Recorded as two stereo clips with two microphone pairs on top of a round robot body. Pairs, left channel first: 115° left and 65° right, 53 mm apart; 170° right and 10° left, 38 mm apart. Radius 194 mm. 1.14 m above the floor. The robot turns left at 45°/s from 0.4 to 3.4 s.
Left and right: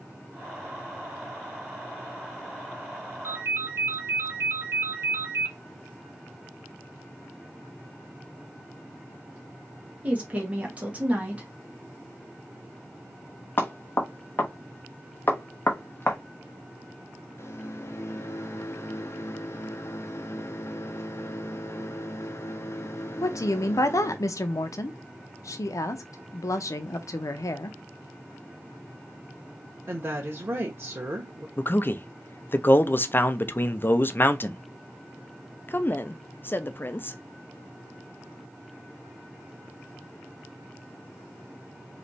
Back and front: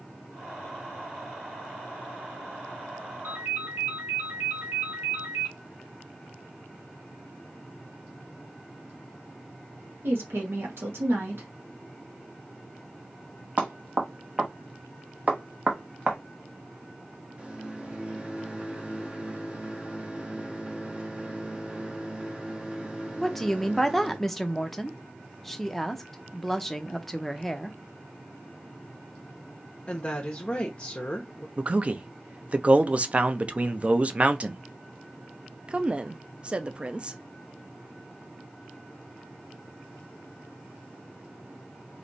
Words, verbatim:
He's paid me up till tonight. What do you mean by that, Mister Morton? She asked, blushing up to her hair. And that is right, sir. Mukoki, the gold was found between those mountains. Come then, said the prince.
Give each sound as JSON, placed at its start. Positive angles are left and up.
{"t": 3.2, "sound": "a ringtone", "azimuth_deg": -25, "distance_m": 1.8}
{"t": 10.0, "sound": "a woman speaking", "azimuth_deg": -5, "distance_m": 1.5}
{"t": 13.6, "sound": "knocking", "azimuth_deg": 65, "distance_m": 0.8}
{"t": 17.4, "sound": "a microwave", "azimuth_deg": 80, "distance_m": 0.9}
{"t": 23.2, "sound": "a woman speaking", "azimuth_deg": 105, "distance_m": 0.6}
{"t": 29.9, "sound": "a woman speaking", "azimuth_deg": -105, "distance_m": 1.0}
{"t": 31.6, "sound": "a man speaking", "azimuth_deg": 65, "distance_m": 0.8}
{"t": 35.7, "sound": "a woman speaking", "azimuth_deg": 70, "distance_m": 0.6}